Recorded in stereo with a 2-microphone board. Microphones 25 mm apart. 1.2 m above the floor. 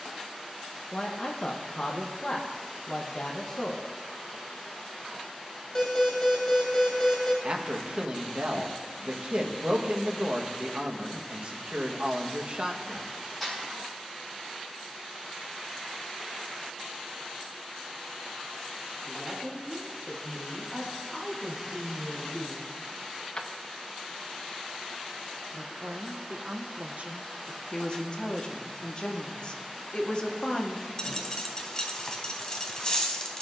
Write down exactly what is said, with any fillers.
Why, I thought Cobb was black, like that of Sora. After killing Bell, the kid broke in the door to the armor and secured Ollinger's shotgun. What it used to be a tiger senior. Recalling the unflinching, he was intelligent and generous. It was a fine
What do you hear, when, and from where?
0.9 s a man speaking: 35° left (ahead or behind), 0.8 m
5.8 s an alarm: 30° left (ahead or behind), 1.6 m
7.4 s a man speaking: 40° right (ahead or behind), 1.1 m
13.4 s a snare drum: 5° left (ahead or behind), 4.5 m
19.1 s a woman speaking: 25° right (ahead or behind), 3.5 m
23.4 s keys jangling: 45° left (ahead or behind), 0.8 m
25.5 s a woman speaking: 60° right (ahead or behind), 0.7 m
27.7 s a woman speaking: 35° left (ahead or behind), 1.1 m
31.0 s a dropped coin: 30° left (ahead or behind), 1.2 m